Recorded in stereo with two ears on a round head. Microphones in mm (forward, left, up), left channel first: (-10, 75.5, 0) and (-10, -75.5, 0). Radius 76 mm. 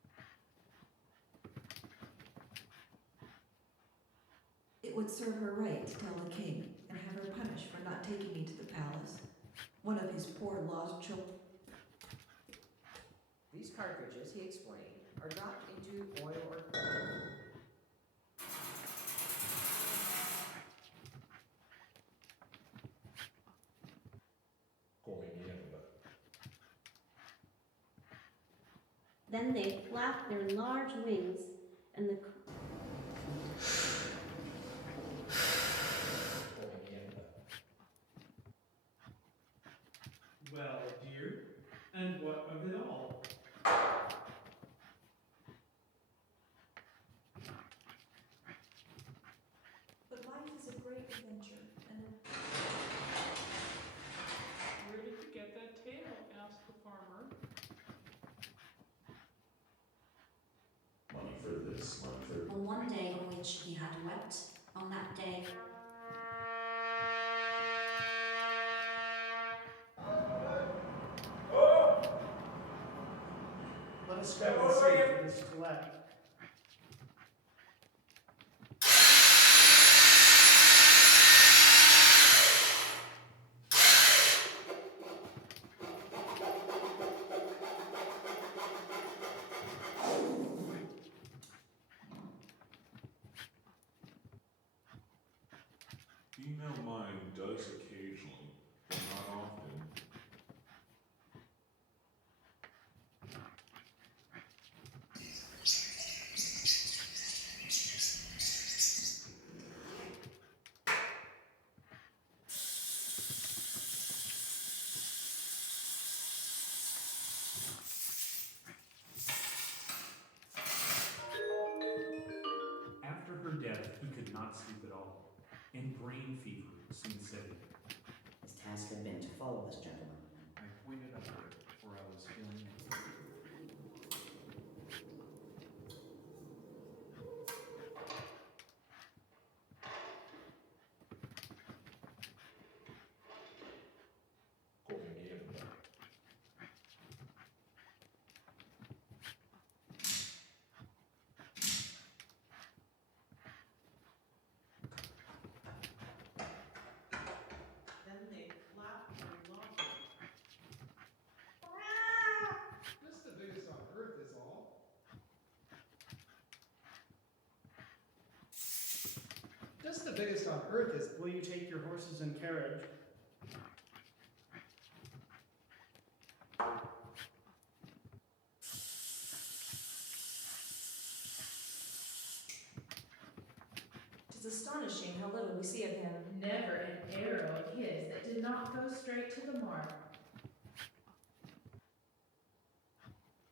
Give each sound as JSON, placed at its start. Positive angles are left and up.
{"t": 4.8, "sound": "a woman speaking", "side_deg": -35, "distance_m": 0.8}
{"t": 11.3, "sound": "footsteps", "side_deg": -35, "distance_m": 1.1}
{"t": 13.5, "sound": "a man speaking", "side_deg": -20, "distance_m": 0.6}
{"t": 16.7, "sound": "a clink", "side_deg": 80, "distance_m": 1.4}
{"t": 18.4, "sound": "keys jangling", "side_deg": 70, "distance_m": 1.5}
{"t": 25.0, "sound": "a man speaking", "side_deg": 0, "distance_m": 0.5}
{"t": 29.3, "sound": "a woman speaking", "side_deg": -30, "distance_m": 0.6}
{"t": 32.5, "sound": "breathing", "side_deg": 25, "distance_m": 0.6}
{"t": 36.5, "sound": "a man speaking", "side_deg": 55, "distance_m": 1.3}
{"t": 40.4, "sound": "a woman speaking", "side_deg": 70, "distance_m": 1.9}
{"t": 43.6, "sound": "a clap", "side_deg": 80, "distance_m": 1.5}
{"t": 50.1, "sound": "a woman speaking", "side_deg": -35, "distance_m": 0.9}
{"t": 52.2, "sound": "crumpling", "side_deg": 55, "distance_m": 2.0}
{"t": 54.8, "sound": "a woman speaking", "side_deg": -5, "distance_m": 0.9}
{"t": 61.1, "sound": "a man speaking", "side_deg": 60, "distance_m": 1.6}
{"t": 62.5, "sound": "a woman speaking", "side_deg": -60, "distance_m": 1.0}
{"t": 65.5, "sound": "a trumpet", "side_deg": 50, "distance_m": 1.5}
{"t": 70.0, "sound": "a shout", "side_deg": 60, "distance_m": 2.0}
{"t": 74.1, "sound": "a man speaking", "side_deg": -15, "distance_m": 0.7}
{"t": 78.8, "sound": "a drill", "side_deg": 50, "distance_m": 1.7}
{"t": 84.5, "sound": "sawing", "side_deg": 15, "distance_m": 0.9}
{"t": 90.0, "sound": "tape being pulled", "side_deg": -35, "distance_m": 1.3}
{"t": 96.4, "sound": "a man speaking", "side_deg": -5, "distance_m": 0.7}
{"t": 98.9, "sound": "cutlery clinking", "side_deg": 65, "distance_m": 0.8}
{"t": 105.2, "sound": "a bird", "side_deg": 25, "distance_m": 0.7}
{"t": 109.2, "sound": "a zipper", "side_deg": 80, "distance_m": 1.2}
{"t": 110.9, "sound": "a clap", "side_deg": 65, "distance_m": 0.8}
{"t": 112.5, "sound": "a running tap", "side_deg": 60, "distance_m": 1.4}
{"t": 117.8, "sound": "a dropped coin", "side_deg": 55, "distance_m": 1.2}
{"t": 121.2, "sound": "a ringtone", "side_deg": 70, "distance_m": 1.2}
{"t": 123.0, "sound": "a man speaking", "side_deg": 15, "distance_m": 0.6}
{"t": 128.4, "sound": "a man speaking", "side_deg": 35, "distance_m": 0.9}
{"t": 130.6, "sound": "a man speaking", "side_deg": 10, "distance_m": 1.1}
{"t": 132.8, "sound": "a pop", "side_deg": -30, "distance_m": 0.6}
{"t": 137.9, "sound": "a drawer", "side_deg": -25, "distance_m": 0.9}
{"t": 144.8, "sound": "a man speaking", "side_deg": -40, "distance_m": 0.7}
{"t": 150.0, "sound": "dripping", "side_deg": 75, "distance_m": 0.9}
{"t": 154.9, "sound": "running footsteps", "side_deg": 55, "distance_m": 1.6}
{"t": 158.0, "sound": "a woman speaking", "side_deg": 65, "distance_m": 1.7}
{"t": 159.8, "sound": "a piano", "side_deg": -45, "distance_m": 0.8}
{"t": 161.6, "sound": "a cat meowing", "side_deg": 40, "distance_m": 0.7}
{"t": 163.0, "sound": "a woman speaking", "side_deg": 60, "distance_m": 0.6}
{"t": 168.5, "sound": "a dropped coin", "side_deg": 55, "distance_m": 1.9}
{"t": 169.8, "sound": "a woman speaking", "side_deg": 50, "distance_m": 0.5}
{"t": 171.2, "sound": "a man speaking", "side_deg": -15, "distance_m": 0.6}
{"t": 176.6, "sound": "a thud", "side_deg": 60, "distance_m": 1.0}
{"t": 178.6, "sound": "a running tap", "side_deg": 85, "distance_m": 1.3}
{"t": 182.5, "sound": "a finger snap", "side_deg": 45, "distance_m": 1.3}
{"t": 184.3, "sound": "a woman speaking", "side_deg": 50, "distance_m": 1.3}
{"t": 186.3, "sound": "a woman speaking", "side_deg": 70, "distance_m": 0.9}